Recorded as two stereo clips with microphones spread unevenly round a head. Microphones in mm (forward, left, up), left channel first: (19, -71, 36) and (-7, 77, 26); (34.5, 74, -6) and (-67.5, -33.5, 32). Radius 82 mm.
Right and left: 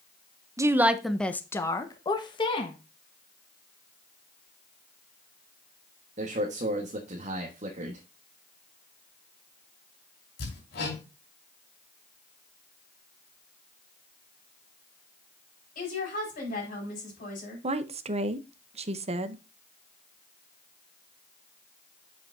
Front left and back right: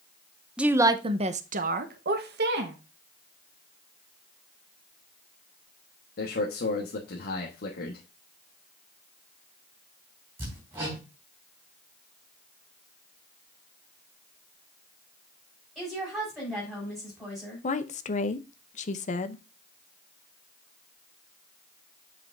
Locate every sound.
0.6 s a woman speaking: 115° left, 0.7 m; by 2.8 s 135° right, 1.5 m
6.2 s a man speaking: 55° left, 1.3 m
10.4 s hammering: 60° right, 4 m
15.8 s a woman speaking: 45° right, 5.5 m
17.6 s a woman speaking: 60° left, 0.8 m